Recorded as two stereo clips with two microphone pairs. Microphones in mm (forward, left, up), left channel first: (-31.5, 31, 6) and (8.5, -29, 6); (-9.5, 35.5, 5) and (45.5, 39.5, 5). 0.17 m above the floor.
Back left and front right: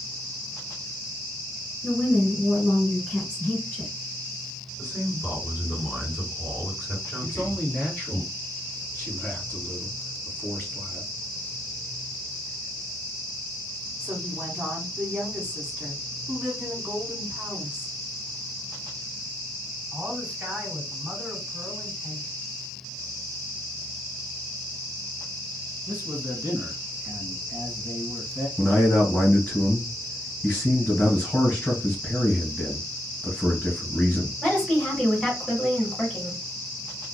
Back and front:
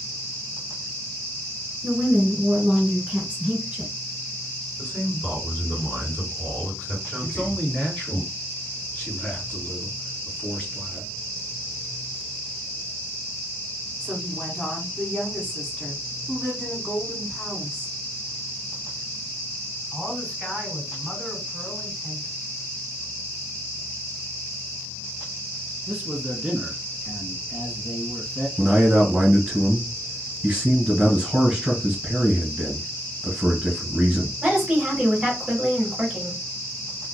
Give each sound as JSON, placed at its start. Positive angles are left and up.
{"t": 1.8, "sound": "a woman speaking", "azimuth_deg": 60, "distance_m": 1.5}
{"t": 4.8, "sound": "a man speaking", "azimuth_deg": 140, "distance_m": 2.0}
{"t": 7.2, "sound": "a man speaking", "azimuth_deg": 145, "distance_m": 1.5}
{"t": 14.0, "sound": "a woman speaking", "azimuth_deg": -125, "distance_m": 1.1}
{"t": 19.9, "sound": "a man speaking", "azimuth_deg": -135, "distance_m": 1.9}
{"t": 25.9, "sound": "a man speaking", "azimuth_deg": 5, "distance_m": 1.2}
{"t": 28.6, "sound": "a man speaking", "azimuth_deg": 75, "distance_m": 1.5}
{"t": 34.4, "sound": "a woman speaking", "azimuth_deg": 80, "distance_m": 1.6}